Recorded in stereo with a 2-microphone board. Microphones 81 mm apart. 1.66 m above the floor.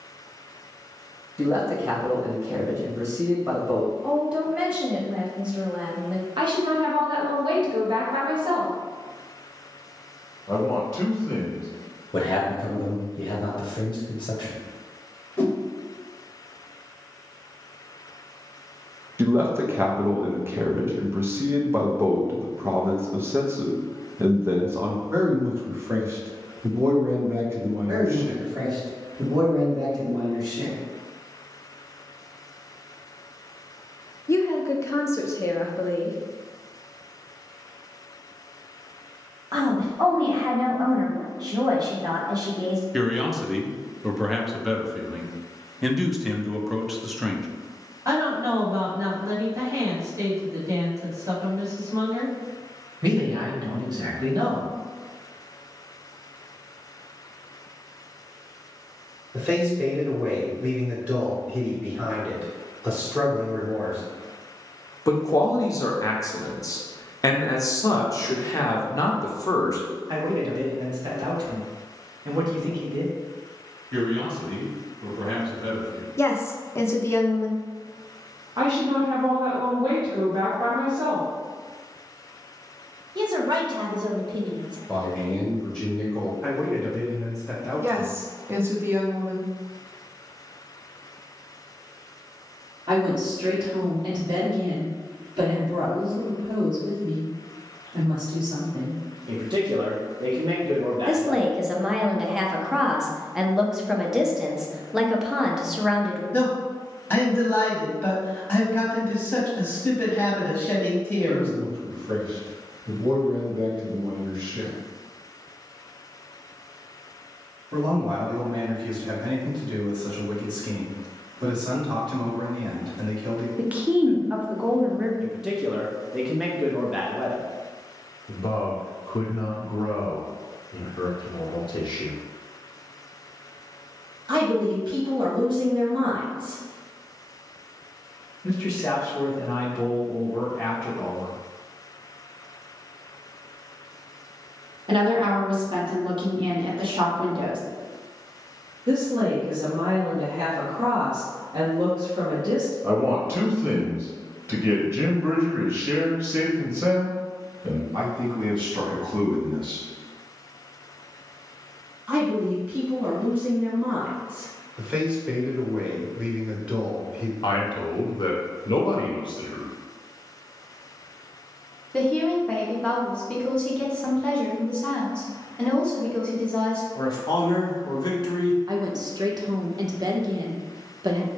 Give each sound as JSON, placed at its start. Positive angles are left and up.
{"t": 1.4, "sound": "a man speaking", "side_deg": -30, "distance_m": 1.4}
{"t": 4.0, "sound": "a woman speaking", "side_deg": -10, "distance_m": 1.1}
{"t": 6.4, "sound": "a woman speaking", "side_deg": -70, "distance_m": 0.9}
{"t": 10.5, "sound": "a man speaking", "side_deg": 20, "distance_m": 0.9}
{"t": 12.1, "sound": "a man speaking", "side_deg": 65, "distance_m": 0.9}
{"t": 15.4, "sound": "a whoosh", "side_deg": 25, "distance_m": 0.7}
{"t": 19.2, "sound": "a man speaking", "side_deg": -30, "distance_m": 0.6}
{"t": 25.1, "sound": "a man speaking", "side_deg": -30, "distance_m": 0.7}
{"t": 27.9, "sound": "a man speaking", "side_deg": -55, "distance_m": 1.4}
{"t": 34.3, "sound": "a woman speaking", "side_deg": 35, "distance_m": 0.5}
{"t": 39.5, "sound": "a woman speaking", "side_deg": -50, "distance_m": 1.2}
{"t": 42.9, "sound": "a man speaking", "side_deg": 0, "distance_m": 0.5}
{"t": 48.0, "sound": "a woman speaking", "side_deg": -40, "distance_m": 1.0}
{"t": 53.0, "sound": "a man speaking", "side_deg": -55, "distance_m": 1.2}
{"t": 59.3, "sound": "a man speaking", "side_deg": -10, "distance_m": 1.0}
{"t": 65.1, "sound": "a man speaking", "side_deg": 45, "distance_m": 0.6}
{"t": 70.1, "sound": "a man speaking", "side_deg": -55, "distance_m": 1.0}
{"t": 73.9, "sound": "a man speaking", "side_deg": -75, "distance_m": 2.0}
{"t": 76.2, "sound": "a woman speaking", "side_deg": 35, "distance_m": 0.5}
{"t": 78.6, "sound": "a woman speaking", "side_deg": -60, "distance_m": 0.9}
{"t": 83.2, "sound": "a woman speaking", "side_deg": -60, "distance_m": 0.8}
{"t": 84.9, "sound": "a man speaking", "side_deg": -5, "distance_m": 0.9}
{"t": 86.4, "sound": "a man speaking", "side_deg": 5, "distance_m": 0.5}
{"t": 87.8, "sound": "a woman speaking", "side_deg": -30, "distance_m": 0.7}
{"t": 92.9, "sound": "a woman speaking", "side_deg": -60, "distance_m": 1.8}
{"t": 99.3, "sound": "a man speaking", "side_deg": -70, "distance_m": 0.8}
{"t": 101.1, "sound": "a woman speaking", "side_deg": -5, "distance_m": 0.6}
{"t": 106.3, "sound": "a man speaking", "side_deg": 20, "distance_m": 1.0}
{"t": 111.2, "sound": "a man speaking", "side_deg": -80, "distance_m": 1.8}
{"t": 117.7, "sound": "a man speaking", "side_deg": -60, "distance_m": 1.7}
{"t": 123.6, "sound": "a woman speaking", "side_deg": -15, "distance_m": 0.6}
{"t": 125.2, "sound": "a man speaking", "side_deg": -5, "distance_m": 0.5}
{"t": 128.3, "sound": "a man speaking", "side_deg": 70, "distance_m": 0.7}
{"t": 134.3, "sound": "a woman speaking", "side_deg": -70, "distance_m": 1.5}
{"t": 138.4, "sound": "a man speaking", "side_deg": 20, "distance_m": 0.7}
{"t": 144.9, "sound": "a woman speaking", "side_deg": -85, "distance_m": 1.0}
{"t": 148.9, "sound": "a woman speaking", "side_deg": -70, "distance_m": 1.1}
{"t": 152.8, "sound": "a man speaking", "side_deg": -30, "distance_m": 1.2}
{"t": 157.9, "sound": "a man speaking", "side_deg": -70, "distance_m": 1.5}
{"t": 162.1, "sound": "a woman speaking", "side_deg": -20, "distance_m": 1.4}
{"t": 164.8, "sound": "a man speaking", "side_deg": -15, "distance_m": 1.0}
{"t": 167.4, "sound": "a man speaking", "side_deg": 70, "distance_m": 0.7}
{"t": 171.9, "sound": "a woman speaking", "side_deg": 15, "distance_m": 0.7}
{"t": 176.9, "sound": "a man speaking", "side_deg": 55, "distance_m": 0.6}
{"t": 178.7, "sound": "a woman speaking", "side_deg": -55, "distance_m": 0.6}